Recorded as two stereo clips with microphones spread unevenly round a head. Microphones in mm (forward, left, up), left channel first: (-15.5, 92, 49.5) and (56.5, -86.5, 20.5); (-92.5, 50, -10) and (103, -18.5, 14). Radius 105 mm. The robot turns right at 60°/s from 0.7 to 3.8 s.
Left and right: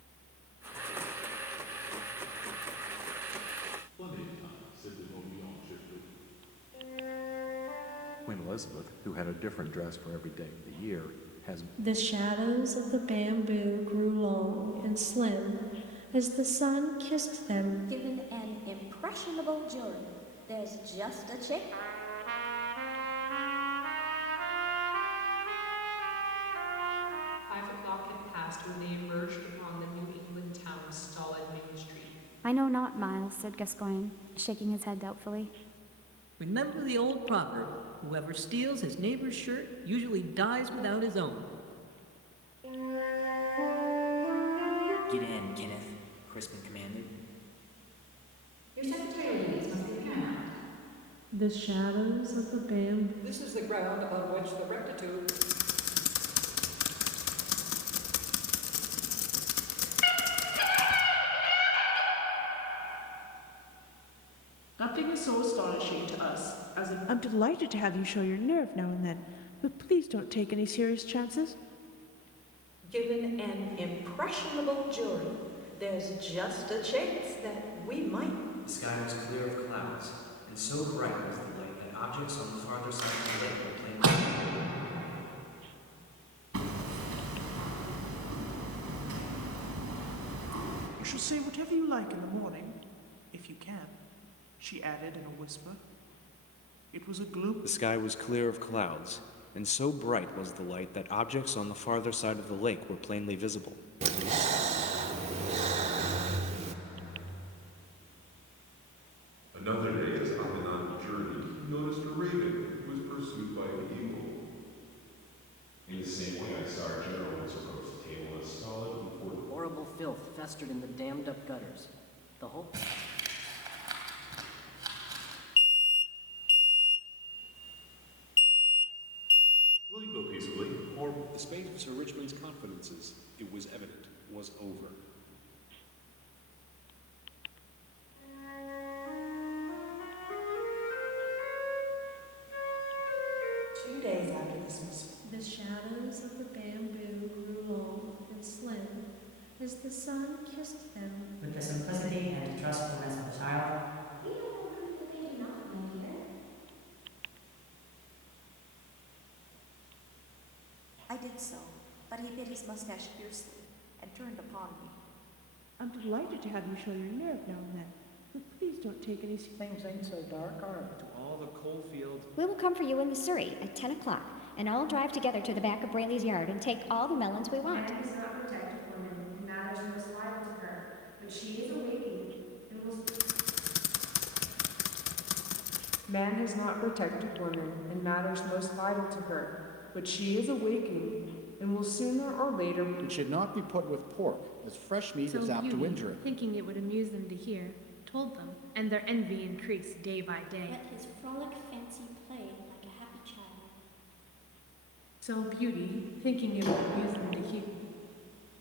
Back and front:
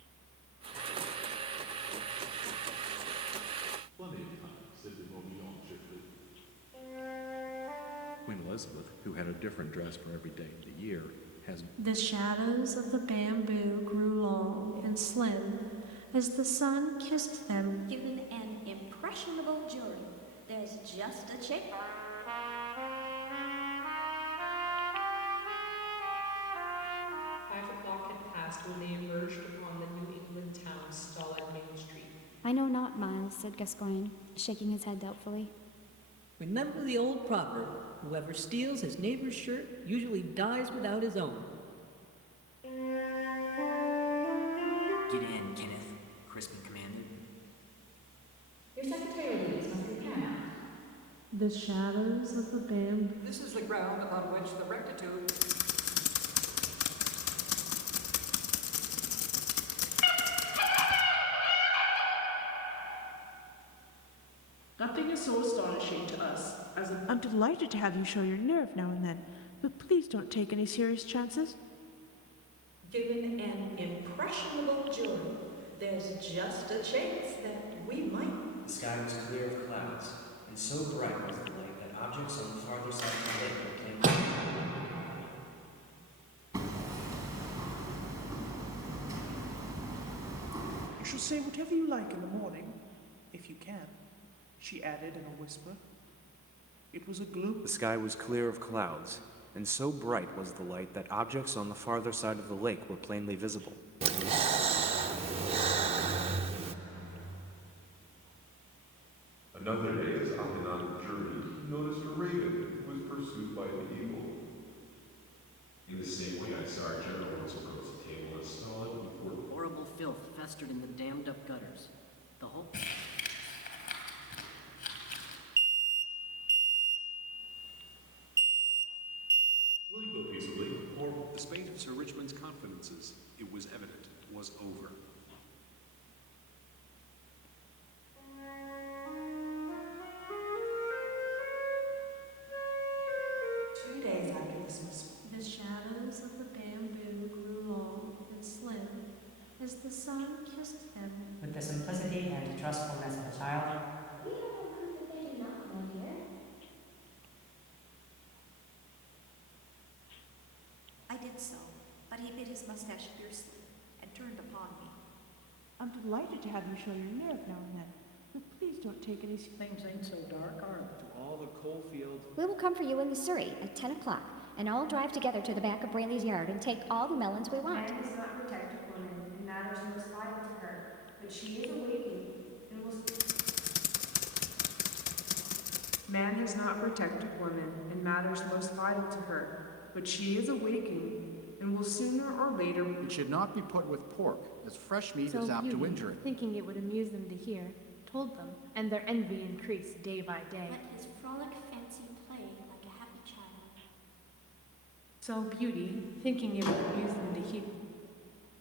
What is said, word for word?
Queen Elizabeth, who had a different dress for every day of the year, has... The shadows of the bamboo grew long and slim as the sun kissed them, giving an impressionable joy. There's just a chick. Five o'clock had passed when they emerged upon the New England town's stolid Main Street. I know not, Miles, said Gascoigne, shaking his head doubtfully. Remember the old proverb, whoever steals his neighbor's shirt usually dies without his own. Get in, Kenneth, Crispin commanded. Your secretary is must be paramount. The shadows of the bamboo. This is the ground upon which the rectitude... Nothing is so astonishing to us as a... I'm delighted to have you show your nerve now and then, but please don't take any serious chances. Given an impressionable jury, there's just a chance that we might... The sky was clear of clouds, and so bright was the light that objects on the farther side of the lake were plain. You shall say whatever you like in the morning, if you can, she added in a whisper. It was a gloom. The sky was clear of clouds, and so bright was the light that objects on the farther side of the lake were plainly visible. Another day, as Avenant journeyed, he noticed a raven who was pursued by an eagle. In the same way, I saw our general once approach the table and stalled before the horrible filth festered in the dammed-up gutters. The whole... Will you go peaceably? Or the space of Sir Richmond's confidences, it was evident, was over. Two days after this was... The shadows of the bamboo grew long and slim as the sun kissed them. With the simplicity and trustfulness of a child, we have no proof that they do not know here. I did so, but he bit his mustache fiercely and turned upon me. I'm delighted to have you show your nerve now and then, but please don't take any... Things ain't so dark, are they? All the coal field... We will come for you in the Surrey at ten o'clock, and all drive together to the back of Brayley's yard and take all the melons we want. Land is not protected woman in matters most liable to her, but she is awakening. It will... Man has not protected woman in matters most vital to her, but she is awakening, and will sooner or later... It should not be put with pork, as fresh meat so is apt to injure it. Thinking it would amuse them to hear, told them, and their envy increased day by day. Let his frolic fancy play like a happy child. So Beauty, thinking it would amuse them to hear...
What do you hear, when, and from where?
4.0 s a man speaking: 55° left, 3.5 m
6.7 s a flute: 70° left, 1.7 m
8.3 s a man speaking: 170° right, 1.3 m
11.8 s a woman speaking: 15° right, 1.8 m
17.8 s a woman speaking: 5° left, 2.5 m
21.7 s a trumpet: 95° right, 1.7 m
27.5 s a woman speaking: 105° left, 5 m
32.4 s a woman speaking: 145° right, 0.7 m
36.4 s a man speaking: 80° right, 1.4 m
42.6 s a flute: 135° right, 3.5 m
45.1 s a man speaking: 175° left, 2 m
48.8 s a woman speaking: 95° right, 4 m
51.3 s a woman speaking: 50° right, 1.4 m
53.2 s a man speaking: 10° right, 3.5 m
55.3 s typing on a keyboard: 140° left, 1.3 m
60.0 s a scream: 160° left, 5.5 m
64.8 s a woman speaking: 125° left, 2 m
67.1 s a woman speaking: 160° left, 0.6 m
72.8 s a woman speaking: 20° left, 5 m
78.7 s a man speaking: 105° left, 6 m
83.0 s a rattle: 75° right, 9 m
86.5 s hammering: 90° right, 3.5 m
91.0 s a woman speaking: 70° right, 1.4 m
97.6 s a man speaking: 60° left, 0.9 m
104.0 s breathing: 20° right, 0.8 m
109.5 s a man speaking: 100° right, 6 m
115.9 s a man speaking: 175° right, 6.5 m
119.5 s a man speaking: 170° right, 1.7 m
122.7 s crumpling: 145° right, 2.5 m
125.6 s an alarm: 55° left, 0.6 m
129.9 s a man speaking: 25° left, 4.5 m
131.3 s a man speaking: 10° right, 1.9 m
138.2 s a flute: 85° left, 3.5 m
143.8 s a woman speaking: 5° right, 5.5 m
145.2 s a woman speaking: 25° right, 3 m
151.4 s a man speaking: 110° right, 6.5 m
154.2 s a woman speaking: 90° right, 4.5 m
161.1 s a woman speaking: 5° left, 2.5 m
165.8 s a woman speaking: 35° right, 1.0 m
169.6 s a man speaking: 170° right, 2.5 m
171.0 s a man speaking: 75° right, 1.7 m
172.4 s a woman speaking: 50° left, 1.1 m
177.7 s a woman speaking: 110° right, 9 m
183.1 s typing on a keyboard: 120° left, 0.9 m
186.1 s a woman speaking: straight behind, 2.5 m
193.0 s a man speaking: 10° right, 1.1 m
195.3 s a woman speaking: 95° right, 1.4 m
200.7 s a woman speaking: 15° right, 3 m
205.2 s a woman speaking: 75° left, 2.5 m
206.6 s a door slam: 170° left, 8.5 m